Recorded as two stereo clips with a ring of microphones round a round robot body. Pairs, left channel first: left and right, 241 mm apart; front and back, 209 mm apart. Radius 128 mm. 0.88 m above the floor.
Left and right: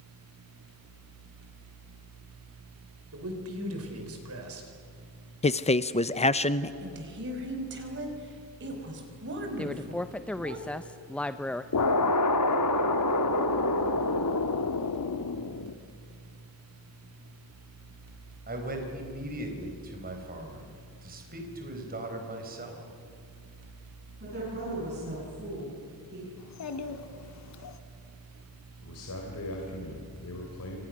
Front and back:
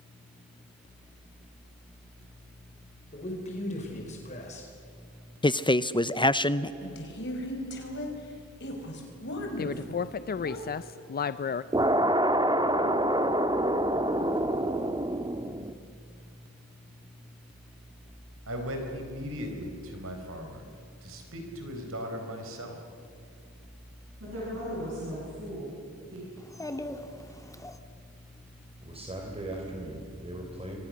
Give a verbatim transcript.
It was beautifully expressed. His face was ashen. And to hear him tell it, it was wonderful. They were to forfeit their recess, library. I went immediately to my farmer to speak to his daughter myself. But their brother was no fool. He... I do. It was Saturday afternoon. They were playing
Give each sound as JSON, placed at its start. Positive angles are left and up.
{"t": 3.1, "sound": "a man speaking", "azimuth_deg": -60, "distance_m": 5.0}
{"t": 5.4, "sound": "a man speaking", "azimuth_deg": 50, "distance_m": 0.6}
{"t": 6.8, "sound": "a woman speaking", "azimuth_deg": -45, "distance_m": 5.0}
{"t": 9.6, "sound": "a woman speaking", "azimuth_deg": 5, "distance_m": 0.6}
{"t": 11.7, "sound": "an explosion", "azimuth_deg": 110, "distance_m": 1.2}
{"t": 18.5, "sound": "a man speaking", "azimuth_deg": -145, "distance_m": 4.0}
{"t": 24.2, "sound": "a woman speaking", "azimuth_deg": -140, "distance_m": 10.0}
{"t": 26.4, "sound": "a child speaking", "azimuth_deg": 75, "distance_m": 2.0}
{"t": 28.8, "sound": "a man speaking", "azimuth_deg": 115, "distance_m": 3.5}